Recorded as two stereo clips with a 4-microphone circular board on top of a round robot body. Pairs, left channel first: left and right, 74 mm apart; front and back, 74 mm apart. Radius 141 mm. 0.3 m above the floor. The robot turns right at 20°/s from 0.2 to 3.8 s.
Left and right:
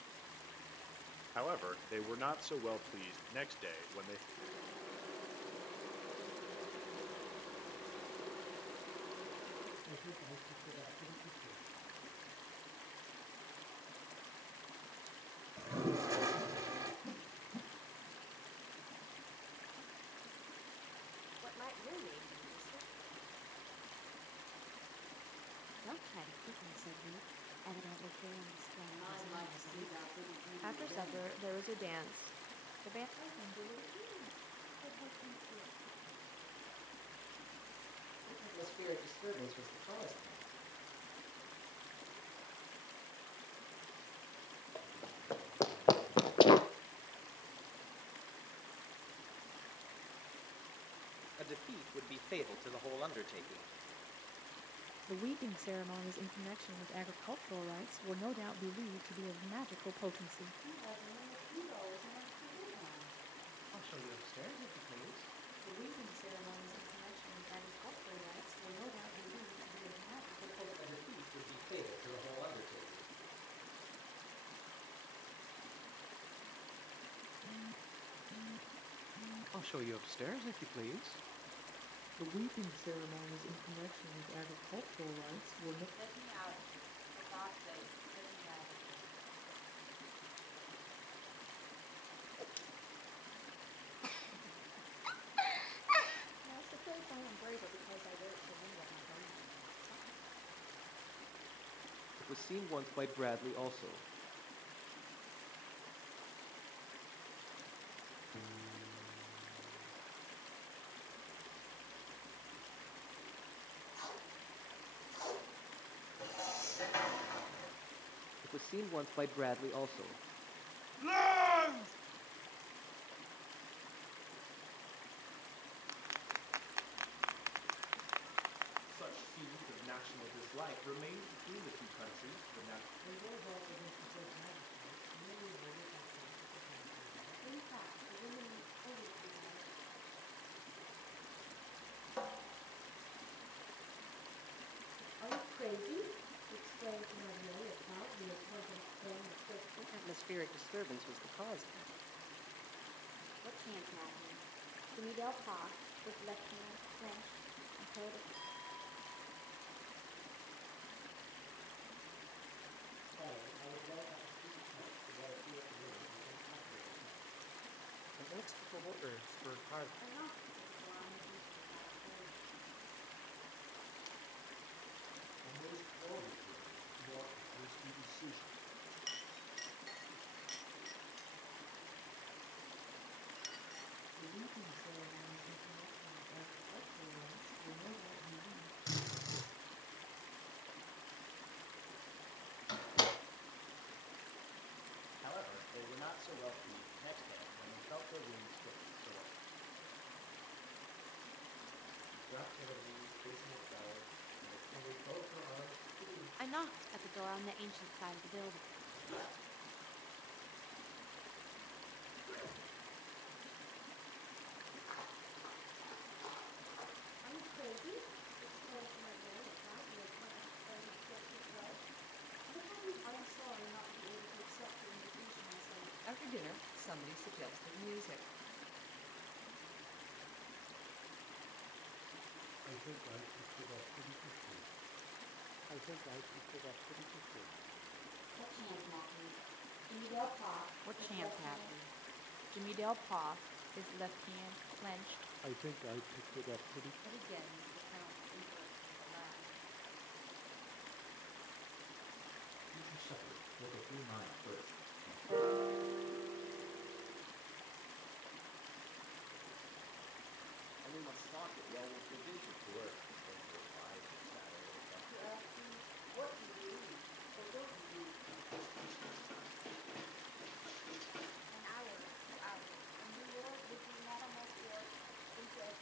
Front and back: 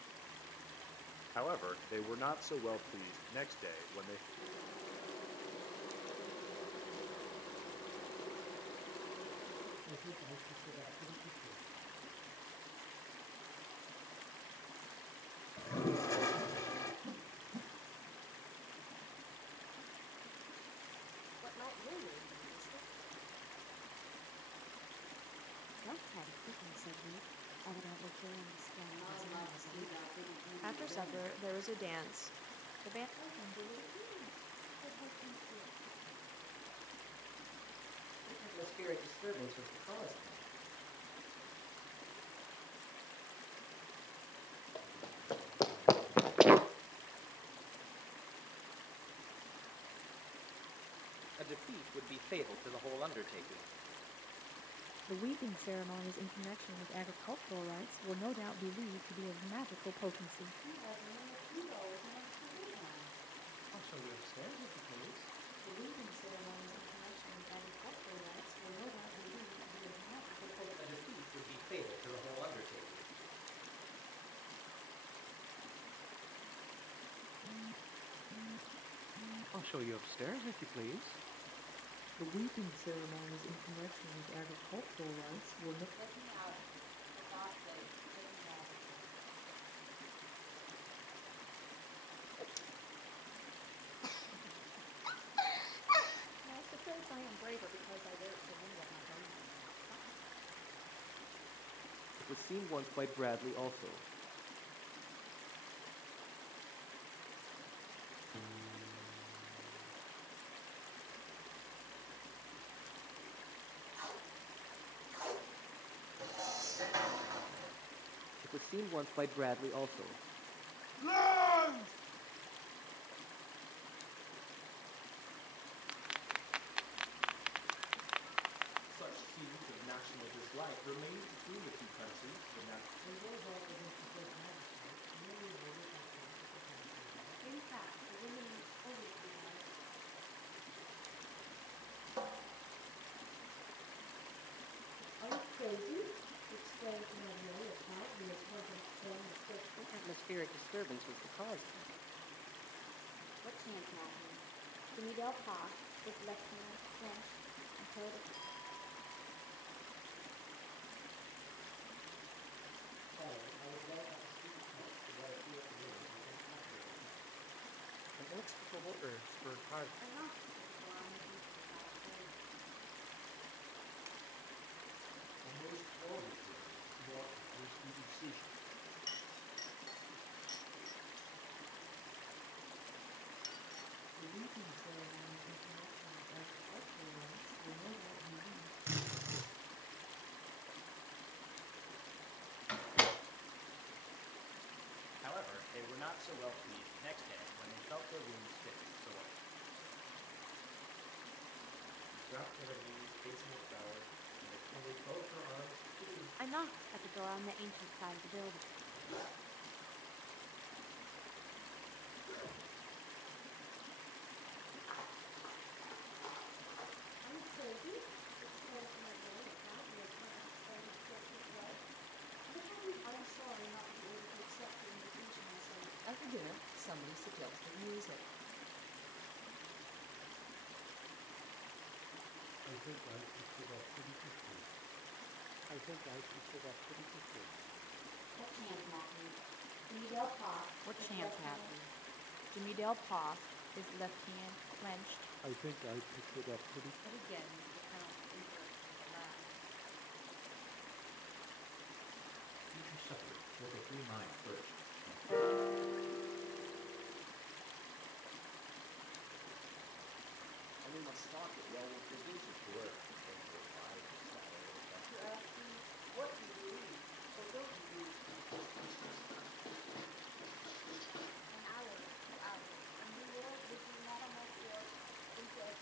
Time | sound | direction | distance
1.4 | a man speaking | 35° right | 1.1 m
4.4 | boiling | 5° left | 5 m
9.9 | a man speaking | 125° left | 5 m
15.6 | a toilet flushing | 40° right | 1.7 m
17.0 | a whoosh | 170° left | 2.5 m
21.4 | a woman speaking | 15° left | 2 m
25.8 | a woman speaking | 15° right | 1.1 m
28.9 | a woman speaking | 5° left | 5 m
30.6 | a woman speaking | 105° right | 1.0 m
33.2 | a woman speaking | 20° left | 6 m
38.3 | a man speaking | 65° left | 5.5 m
44.8 | running footsteps | 30° left | 2 m
51.4 | a man speaking | 170° left | 1.5 m
55.1 | a woman speaking | 25° right | 1.0 m
60.6 | a woman speaking | 40° left | 7 m
63.7 | a man speaking | 15° left | 3 m
65.6 | a woman speaking | 5° right | 4 m
70.8 | a man speaking | 75° left | 6.5 m
77.4 | a phone buzzing | 125° left | 3.5 m
79.5 | a man speaking | 155° right | 0.9 m
82.2 | a woman speaking | 30° right | 1.7 m
86.0 | a woman speaking | straight behind | 3.5 m
92.3 | a whoosh | 25° left | 2 m
94.0 | a giggle | 15° left | 1.8 m
96.4 | a woman speaking | 75° left | 1.7 m
102.2 | a man speaking | 30° left | 1.0 m
108.3 | a piano | 90° left | 3 m
114.0 | tape being pulled | 115° left | 6.5 m
116.2 | dishes clattering | 140° left | 3.5 m
118.4 | a man speaking | 145° left | 0.9 m
121.0 | a shout | 5° left | 3 m
125.9 | a clap | 110° right | 0.7 m
128.9 | a man speaking | 15° left | 3.5 m
133.0 | a man speaking | 35° left | 4 m
137.4 | a woman speaking | 80° left | 5 m
142.2 | a cupboard door | 165° left | 1.7 m
145.2 | a woman speaking | 20° left | 7.5 m
149.8 | a man speaking | 30° right | 1.3 m
153.4 | a woman speaking | 25° right | 2 m
158.3 | a clink | 15° right | 5 m
163.2 | a man speaking | 35° left | 9 m
168.2 | a man speaking | 50° left | 1.7 m
170.0 | a woman speaking | 125° left | 6 m
174.1 | a ringtone | 125° left | 7 m
175.4 | a man speaking | 60° left | 4.5 m
179.1 | a clink | 5° right | 1.0 m
184.2 | a woman speaking | 60° left | 3.5 m
188.9 | a drill | 125° left | 7 m
192.7 | a door slam | 70° left | 3 m
195.2 | a man speaking | 90° left | 3.5 m
202.1 | a man speaking | 85° left | 7.5 m
206.4 | a woman speaking | straight behind | 1.3 m
208.7 | a zipper | 25° left | 8 m
214.9 | footsteps | 50° left | 7 m
217.2 | a woman speaking | 10° left | 7 m
223.0 | a woman speaking | 30° left | 5.5 m
226.1 | a woman speaking | 165° left | 3 m
232.7 | a man speaking | 35° right | 2.5 m
235.7 | a man speaking | 130° left | 1.1 m
238.4 | a woman speaking | 65° left | 9 m
240.8 | a woman speaking | 40° right | 1.3 m
245.4 | a man speaking | 155° right | 1.0 m
247.0 | a woman speaking | 55° right | 2.0 m
252.7 | a man speaking | 60° left | 6.5 m
255.3 | a piano | 60° right | 0.5 m
260.8 | a man speaking | 155° left | 4.5 m
262.6 | a man speaking | 140° left | 2.5 m
265.1 | a woman speaking | 110° left | 9.5 m
268.2 | dishes clattering | 5° left | 7.5 m
271.5 | a woman speaking | 30° left | 2.5 m